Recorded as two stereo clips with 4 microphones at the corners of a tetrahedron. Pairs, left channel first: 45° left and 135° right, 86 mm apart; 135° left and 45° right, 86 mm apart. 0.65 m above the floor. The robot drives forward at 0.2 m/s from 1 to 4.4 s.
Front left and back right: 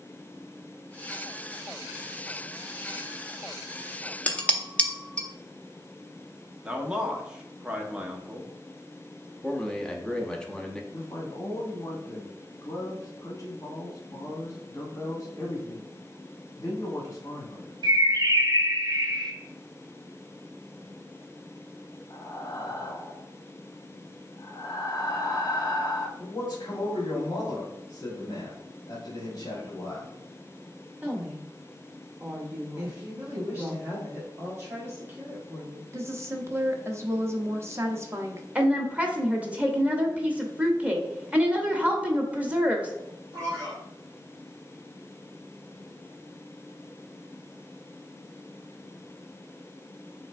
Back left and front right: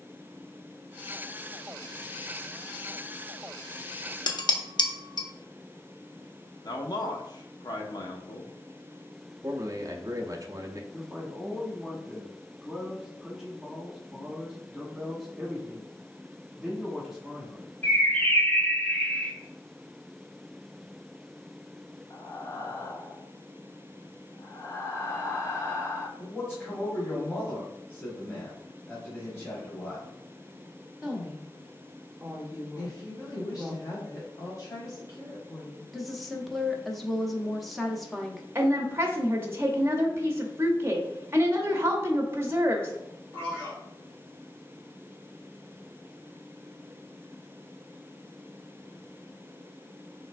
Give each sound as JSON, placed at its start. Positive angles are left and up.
{"t": 4.3, "sound": "dishes clattering", "azimuth_deg": 115, "distance_m": 0.6}
{"t": 6.6, "sound": "a man speaking", "azimuth_deg": 150, "distance_m": 0.8}
{"t": 9.4, "sound": "a man speaking", "azimuth_deg": -30, "distance_m": 0.7}
{"t": 10.9, "sound": "a man speaking", "azimuth_deg": 40, "distance_m": 1.0}
{"t": 17.8, "sound": "a bird", "azimuth_deg": -155, "distance_m": 0.6}
{"t": 22.1, "sound": "breathing", "azimuth_deg": 85, "distance_m": 0.7}
{"t": 26.2, "sound": "a man speaking", "azimuth_deg": 75, "distance_m": 1.5}
{"t": 31.0, "sound": "a woman speaking", "azimuth_deg": -100, "distance_m": 1.0}
{"t": 32.8, "sound": "a woman speaking", "azimuth_deg": 165, "distance_m": 1.6}
{"t": 35.9, "sound": "a woman speaking", "azimuth_deg": -140, "distance_m": 0.7}
{"t": 38.5, "sound": "a woman speaking", "azimuth_deg": -75, "distance_m": 0.7}
{"t": 43.3, "sound": "a man speaking", "azimuth_deg": -170, "distance_m": 1.8}